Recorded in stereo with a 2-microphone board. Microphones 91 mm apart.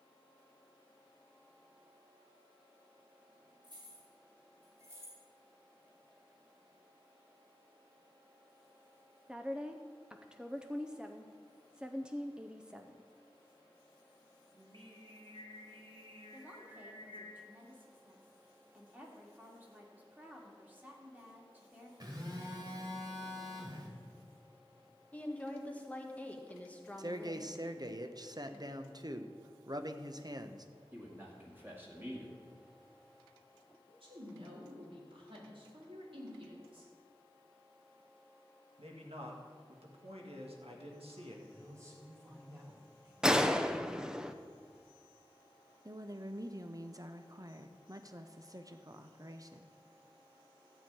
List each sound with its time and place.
3.6 s keys jangling: 50° right (ahead or behind), 3 m; by 5.2 s 25° right (ahead or behind), 2.5 m
9.3 s a woman speaking: 10° right (ahead or behind), 0.6 m
14.5 s singing: 70° right (ahead or behind), 2.5 m
16.3 s a woman speaking: 20° right (ahead or behind), 2 m
22.0 s a phone buzzing: 45° right (ahead or behind), 2.5 m
25.1 s a woman speaking: 15° left (ahead or behind), 1.5 m
27.0 s a man speaking: 40° right (ahead or behind), 0.7 m
30.9 s a man speaking: 20° right (ahead or behind), 2 m
33.9 s a woman speaking: 65° right (ahead or behind), 3.5 m
38.8 s a man speaking: 85° right, 1.9 m
41.5 s a man speaking: 35° right (ahead or behind), 3 m
43.2 s a gunshot: 5° right (ahead or behind), 0.6 m
45.9 s a woman speaking: 35° right (ahead or behind), 0.5 m